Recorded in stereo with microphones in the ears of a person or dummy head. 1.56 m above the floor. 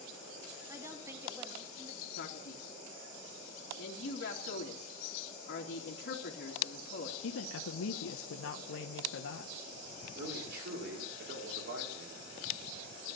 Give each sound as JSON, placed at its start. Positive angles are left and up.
{"t": 0.7, "sound": "a woman speaking", "side_deg": -15, "distance_m": 3.0}
{"t": 2.2, "sound": "a man speaking", "side_deg": 60, "distance_m": 3.0}
{"t": 7.2, "sound": "a woman speaking", "side_deg": 75, "distance_m": 1.1}
{"t": 10.2, "sound": "a man speaking", "side_deg": -60, "distance_m": 4.5}